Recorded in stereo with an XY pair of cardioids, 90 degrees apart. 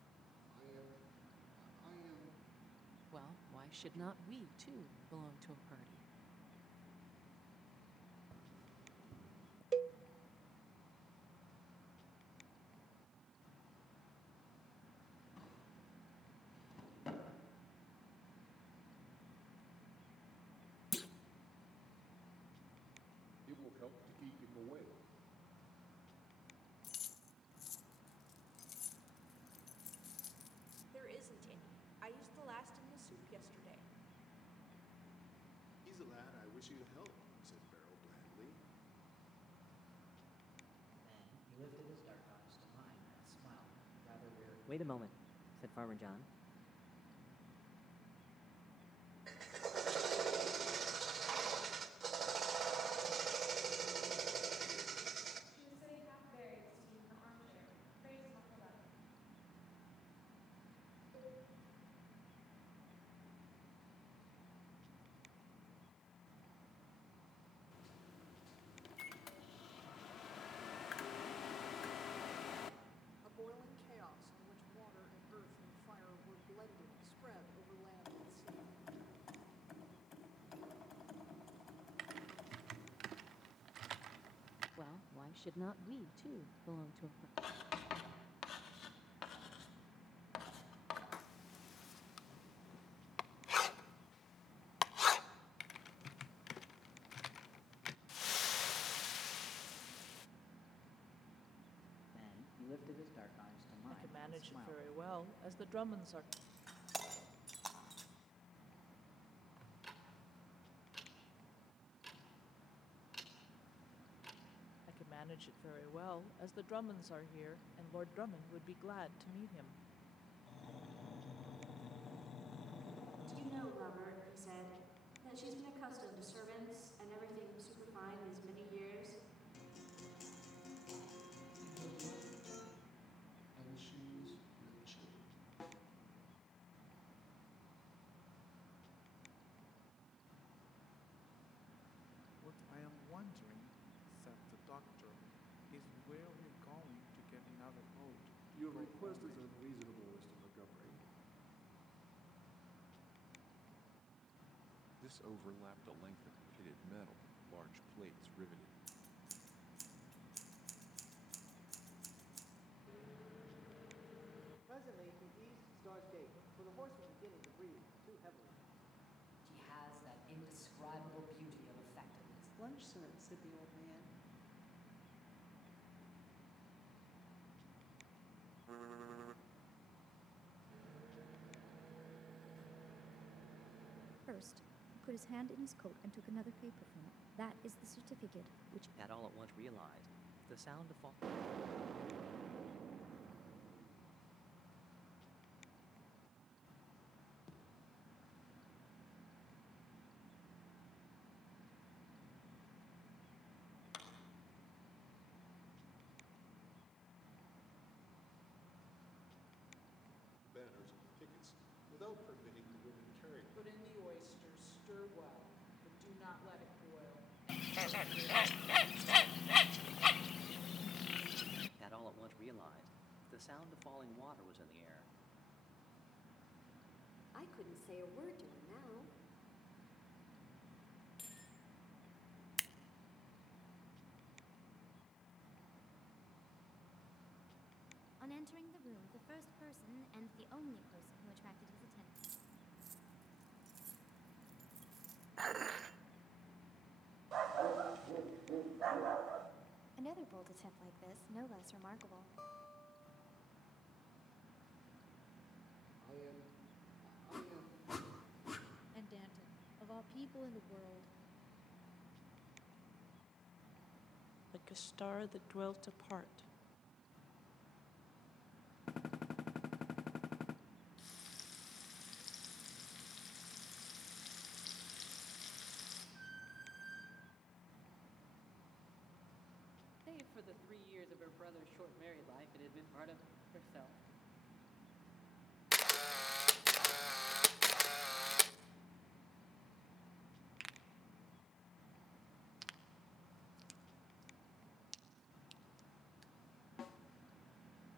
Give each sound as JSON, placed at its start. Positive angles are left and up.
{"t": 0.5, "sound": "a man speaking", "azimuth_deg": -50, "distance_m": 9.5}
{"t": 3.1, "sound": "a woman speaking", "azimuth_deg": -40, "distance_m": 0.7}
{"t": 8.3, "sound": "tapping", "azimuth_deg": -45, "distance_m": 2.0}
{"t": 9.7, "sound": "a cowbell", "azimuth_deg": -45, "distance_m": 0.6}
{"t": 15.4, "sound": "a drawer", "azimuth_deg": 35, "distance_m": 5.5}
{"t": 20.9, "sound": "a clunk", "azimuth_deg": 20, "distance_m": 1.1}
{"t": 23.5, "sound": "a man speaking", "azimuth_deg": -55, "distance_m": 2.5}
{"t": 26.8, "sound": "keys jangling", "azimuth_deg": 60, "distance_m": 0.8}
{"t": 30.9, "sound": "a woman speaking", "azimuth_deg": -40, "distance_m": 4.0}
{"t": 35.9, "sound": "a man speaking", "azimuth_deg": 40, "distance_m": 3.5}
{"t": 41.0, "sound": "a man speaking", "azimuth_deg": -35, "distance_m": 6.5}
{"t": 44.7, "sound": "a man speaking", "azimuth_deg": 15, "distance_m": 0.7}
{"t": 49.3, "sound": "a drill", "azimuth_deg": -50, "distance_m": 3.5}
{"t": 55.5, "sound": "a woman speaking", "azimuth_deg": 40, "distance_m": 8.5}
{"t": 61.1, "sound": "a cowbell", "azimuth_deg": -30, "distance_m": 7.5}
{"t": 67.7, "sound": "a microwave", "azimuth_deg": 60, "distance_m": 2.0}
{"t": 73.2, "sound": "a woman speaking", "azimuth_deg": -15, "distance_m": 4.5}
{"t": 78.0, "sound": "keys jangling", "azimuth_deg": 50, "distance_m": 5.0}
{"t": 82.0, "sound": "typing on a keyboard", "azimuth_deg": -70, "distance_m": 1.4}
{"t": 84.8, "sound": "a woman speaking", "azimuth_deg": 5, "distance_m": 0.5}
{"t": 87.4, "sound": "writing", "azimuth_deg": 70, "distance_m": 3.0}
{"t": 91.1, "sound": "writing", "azimuth_deg": 55, "distance_m": 0.8}
{"t": 95.6, "sound": "typing on a keyboard", "azimuth_deg": 55, "distance_m": 0.6}
{"t": 98.1, "sound": "a splash", "azimuth_deg": 65, "distance_m": 0.6}
{"t": 102.1, "sound": "a man speaking", "azimuth_deg": 35, "distance_m": 2.5}
{"t": 103.9, "sound": "a woman speaking", "azimuth_deg": -50, "distance_m": 1.5}
{"t": 106.3, "sound": "breaking glass", "azimuth_deg": -10, "distance_m": 3.5}
{"t": 109.6, "sound": "ticking", "azimuth_deg": -5, "distance_m": 5.0}
{"t": 114.9, "sound": "a woman speaking", "azimuth_deg": 65, "distance_m": 0.5}
{"t": 120.5, "sound": "breathing", "azimuth_deg": 50, "distance_m": 2.5}
{"t": 123.3, "sound": "a woman speaking", "azimuth_deg": -35, "distance_m": 10.0}
{"t": 129.5, "sound": "a guitar", "azimuth_deg": 50, "distance_m": 10.0}
{"t": 131.6, "sound": "a woman speaking", "azimuth_deg": 20, "distance_m": 8.5}
{"t": 135.6, "sound": "a snare drum", "azimuth_deg": 30, "distance_m": 2.5}
{"t": 142.4, "sound": "a man speaking", "azimuth_deg": 55, "distance_m": 1.8}
{"t": 148.5, "sound": "a man speaking", "azimuth_deg": -35, "distance_m": 2.5}
{"t": 155.0, "sound": "a man speaking", "azimuth_deg": -45, "distance_m": 1.1}
{"t": 158.9, "sound": "scissors", "azimuth_deg": -25, "distance_m": 3.0}
{"t": 162.9, "sound": "a microwave", "azimuth_deg": 30, "distance_m": 1.2}
{"t": 164.7, "sound": "a man speaking", "azimuth_deg": -20, "distance_m": 3.0}
{"t": 169.4, "sound": "a man speaking", "azimuth_deg": 35, "distance_m": 8.0}
{"t": 172.6, "sound": "a woman speaking", "azimuth_deg": 10, "distance_m": 3.0}
{"t": 178.7, "sound": "typing on a keyboard", "azimuth_deg": -65, "distance_m": 1.0}
{"t": 180.7, "sound": "a microwave", "azimuth_deg": -45, "distance_m": 6.0}
{"t": 184.3, "sound": "a woman speaking", "azimuth_deg": -55, "distance_m": 0.6}
{"t": 189.0, "sound": "a man speaking", "azimuth_deg": -55, "distance_m": 0.6}
{"t": 191.2, "sound": "an explosion", "azimuth_deg": -60, "distance_m": 1.0}
{"t": 197.5, "sound": "a thud", "azimuth_deg": 40, "distance_m": 5.5}
{"t": 203.9, "sound": "a clap", "azimuth_deg": 60, "distance_m": 5.0}
{"t": 210.4, "sound": "a man speaking", "azimuth_deg": 10, "distance_m": 5.5}
{"t": 213.6, "sound": "a woman speaking", "azimuth_deg": 25, "distance_m": 5.0}
{"t": 217.5, "sound": "a bird", "azimuth_deg": 60, "distance_m": 0.6}
{"t": 221.8, "sound": "a man speaking", "azimuth_deg": 0, "distance_m": 2.5}
{"t": 227.3, "sound": "a woman speaking", "azimuth_deg": 35, "distance_m": 3.5}
{"t": 231.2, "sound": "a bell", "azimuth_deg": 40, "distance_m": 9.5}
{"t": 232.6, "sound": "scissors", "azimuth_deg": -15, "distance_m": 0.6}
{"t": 238.2, "sound": "a woman speaking", "azimuth_deg": 0, "distance_m": 1.8}
{"t": 242.2, "sound": "keys jangling", "azimuth_deg": -55, "distance_m": 1.4}
{"t": 245.4, "sound": "dishes clattering", "azimuth_deg": -55, "distance_m": 0.9}
{"t": 247.3, "sound": "a dog barking", "azimuth_deg": -70, "distance_m": 2.0}
{"t": 250.0, "sound": "a woman speaking", "azimuth_deg": 5, "distance_m": 1.9}
{"t": 252.4, "sound": "a guitar", "azimuth_deg": 30, "distance_m": 1.8}
{"t": 256.0, "sound": "a man speaking", "azimuth_deg": -30, "distance_m": 4.5}
{"t": 257.3, "sound": "a whoosh", "azimuth_deg": 30, "distance_m": 3.5}
{"t": 258.9, "sound": "a woman speaking", "azimuth_deg": 15, "distance_m": 1.6}
{"t": 264.5, "sound": "a woman speaking", "azimuth_deg": 55, "distance_m": 1.0}
{"t": 268.9, "sound": "a gunshot", "azimuth_deg": 45, "distance_m": 0.5}
{"t": 271.0, "sound": "frying", "azimuth_deg": 50, "distance_m": 4.5}
{"t": 276.1, "sound": "a squeak", "azimuth_deg": -20, "distance_m": 1.0}
{"t": 280.1, "sound": "a man speaking", "azimuth_deg": -45, "distance_m": 2.5}
{"t": 285.7, "sound": "a camera shutter", "azimuth_deg": 5, "distance_m": 0.7}
{"t": 290.6, "sound": "a pop", "azimuth_deg": -20, "distance_m": 1.2}
{"t": 296.8, "sound": "a snare drum", "azimuth_deg": 55, "distance_m": 1.4}